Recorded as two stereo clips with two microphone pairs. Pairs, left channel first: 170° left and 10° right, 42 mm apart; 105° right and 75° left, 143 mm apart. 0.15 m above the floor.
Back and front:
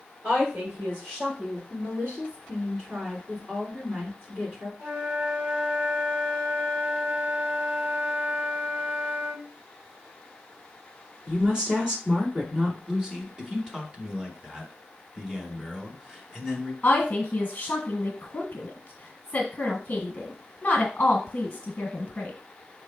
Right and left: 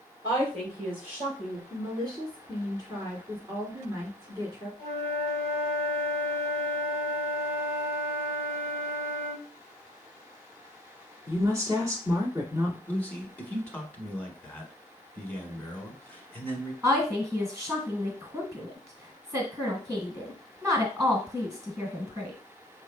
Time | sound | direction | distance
0.2 | a woman speaking | 25° left | 3 m
1.7 | a woman speaking | 25° left | 2 m
4.8 | a flute | 30° left | 3 m
11.3 | a woman speaking | 25° left | 1.9 m
12.9 | a man speaking | 55° right | 1.0 m
16.8 | a woman speaking | 140° left | 1.4 m